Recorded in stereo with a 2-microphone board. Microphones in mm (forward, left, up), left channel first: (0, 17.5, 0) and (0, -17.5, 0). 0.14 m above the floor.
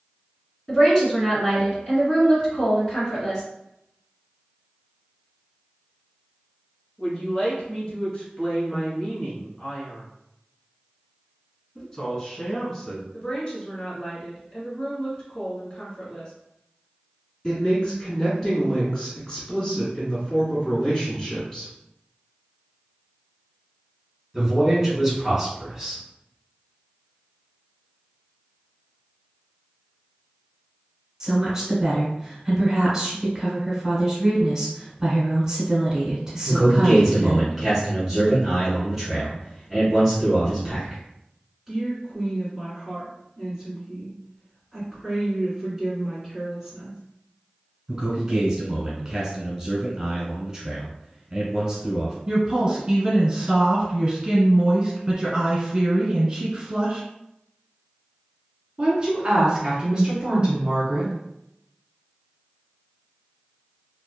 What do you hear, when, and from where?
0.7 s a woman speaking: 20° left (ahead or behind), 1.6 m
7.0 s a man speaking: 35° left (ahead or behind), 1.2 m
11.8 s a man speaking: 20° left (ahead or behind), 1.1 m
13.1 s a woman speaking: 30° left (ahead or behind), 1.3 m
17.4 s a man speaking: 20° left (ahead or behind), 1.7 m
24.3 s a man speaking: 10° right (ahead or behind), 1.5 m
31.2 s a woman speaking: 20° right (ahead or behind), 1.2 m
36.5 s a man speaking: 5° right (ahead or behind), 1.2 m
41.7 s a woman speaking: 15° right (ahead or behind), 1.9 m
47.9 s a man speaking: 25° right (ahead or behind), 1.1 m
52.3 s a woman speaking: 25° right (ahead or behind), 1.3 m
58.8 s a woman speaking: 30° right (ahead or behind), 1.2 m